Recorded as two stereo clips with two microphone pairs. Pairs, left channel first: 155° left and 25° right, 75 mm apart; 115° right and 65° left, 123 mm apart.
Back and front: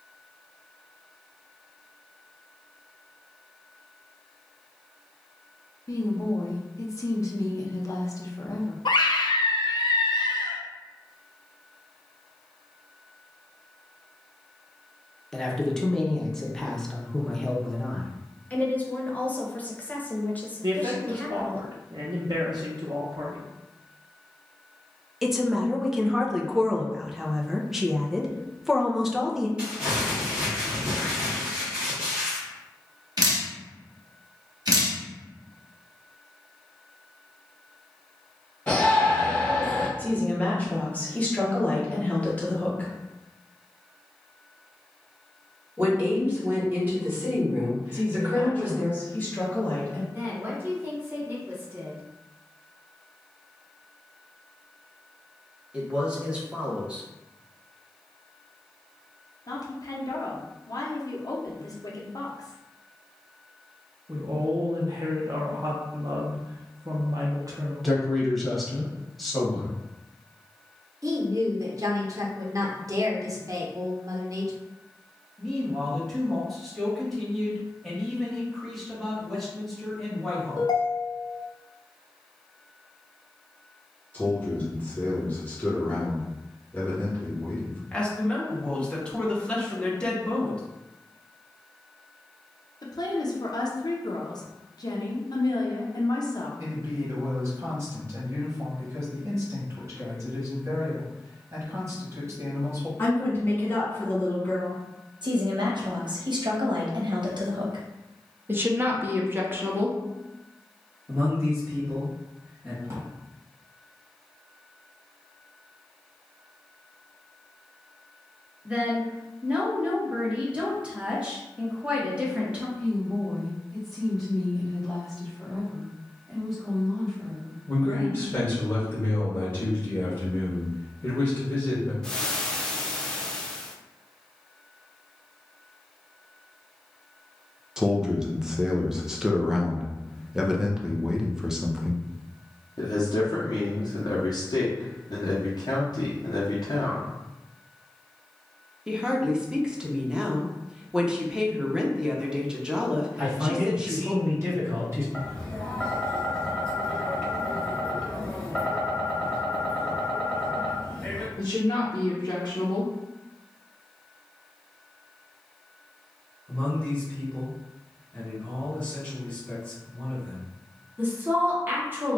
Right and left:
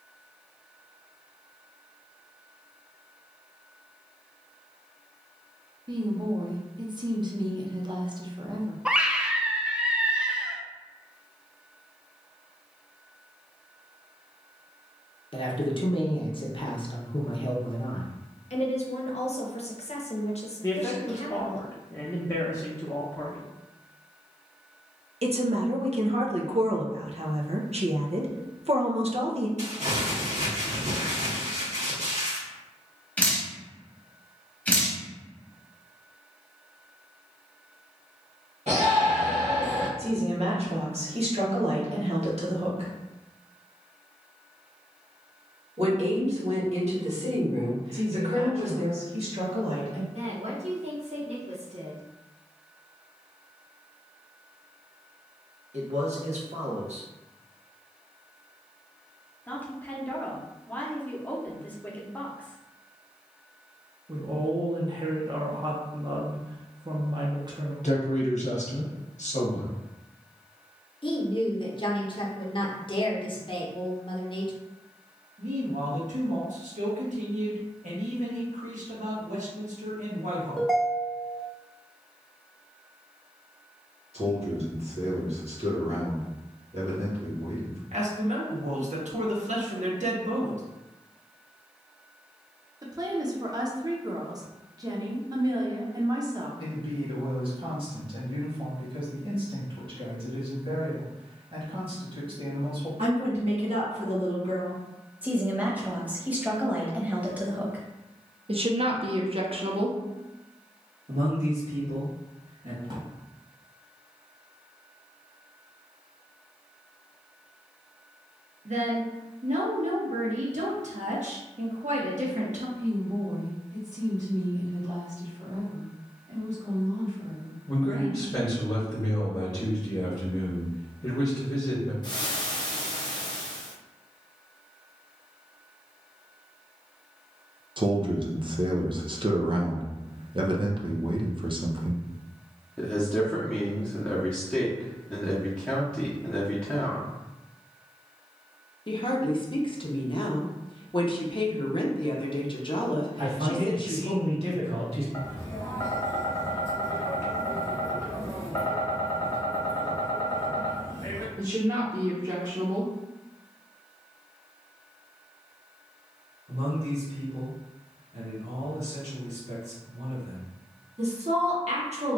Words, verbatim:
Being a boy, it seemed to me it had lasted forever. And after the two maniacs had passed on whom I held mine eye. And it is one also for success in which is the effect was awkward and embarrassing to all parties. It's a matter we can hardly quarrel about, however, she added, for almost all the... Seizing a matchbox, he struck a light and held it to the hook. When Ames went into the sitting room, Caesar Crane was there. He struck a light and... Then, what do you think Saint Nicholas did? It was as follows. Naughty Pandora, why have you opened this wicked box? We all inherit our hot blood from my maternal... Decorator's estimate, solo. He knew that Johnny Chuck would not dare disobey Old Mother Nature. Meanwhile, the tumults still continued and even increased about Westminster and Whitehall. Soldiers and sailors had stood around, evidently waiting. As the mountain wolves that tore the flesh from their dead bones. The plan is for us three girls, Jenny, Amelia, and myself. Indeed, the will is constant and uniform because the instinct which guides it is invariable and constitutes the animal's whole. I'm going to make it up for the little girl. Seizing a matchbox, he struck a light and held it to the hook. It should not be objectionable. Among these people, and then, no, no, Bertie, don't touch. In quite a different tone. Being a boy, it seemed to me it had lasted forever, and was going on forever. When Graham Spencer left the mill that Tuesday afternoon, it was to visit me. Soldiers and sailors had stood around, evidently waiting for something. It has different meanings in every state, in every county, in every town. He hardly speaks to me now. When she paid her rent the other day to Jolliffe, I find it extremely difficult to... It should not be objectionable. Among these people, and in all essential respects, one of them, the sole actual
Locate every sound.
5.9 s a woman speaking: 115° left, 0.7 m
8.8 s a scream: 150° left, 0.6 m
15.3 s a man speaking: 120° right, 0.7 m
18.5 s a woman speaking: 135° right, 0.7 m
20.6 s a man speaking: 45° right, 0.6 m
25.2 s a woman speaking: 60° left, 0.6 m
29.6 s crumpling: 50° left, 1.5 m
33.2 s dripping: 40° right, 1.1 m
38.7 s a shout: 90° left, 1.5 m
40.0 s a woman speaking: 85° left, 1.1 m
45.8 s a woman speaking: 40° left, 1.6 m
47.9 s a woman speaking: 85° left, 2.0 m
50.1 s a woman speaking: 35° left, 1.2 m
55.7 s a man speaking: 50° left, 1.1 m
59.5 s a woman speaking: 175° left, 0.8 m
64.1 s a woman speaking: 15° left, 0.7 m
67.8 s a man speaking: 115° right, 0.8 m
71.0 s a woman speaking: 65° right, 0.9 m
75.4 s a man speaking: 65° left, 1.4 m
80.6 s a ringtone: 160° left, 0.8 m
84.1 s a man speaking: 90° left, 1.9 m
87.9 s a man speaking: 75° left, 0.9 m
92.8 s a woman speaking: 125° left, 0.7 m
96.6 s a man speaking: 25° left, 1.7 m
103.0 s a woman speaking: 90° left, 1.8 m
105.2 s a woman speaking: 10° right, 1.0 m
108.5 s a woman speaking: 30° left, 0.7 m
111.1 s a man speaking: 65° left, 1.3 m
112.8 s a drawer: 25° left, 1.7 m
118.7 s a woman speaking: 50° left, 1.2 m
122.8 s a woman speaking: 65° left, 1.6 m
127.7 s a man speaking: 155° right, 0.9 m
132.0 s frying: 125° right, 0.8 m
137.8 s a man speaking: 50° left, 0.5 m
142.8 s a man speaking: 170° left, 0.7 m
148.9 s a woman speaking: 95° right, 0.6 m
153.2 s a man speaking: 30° left, 2.0 m
155.1 s tapping: 140° right, 1.1 m
161.4 s a woman speaking: 120° left, 0.8 m
166.5 s a man speaking: 85° left, 1.9 m
171.0 s a woman speaking: 40° left, 1.0 m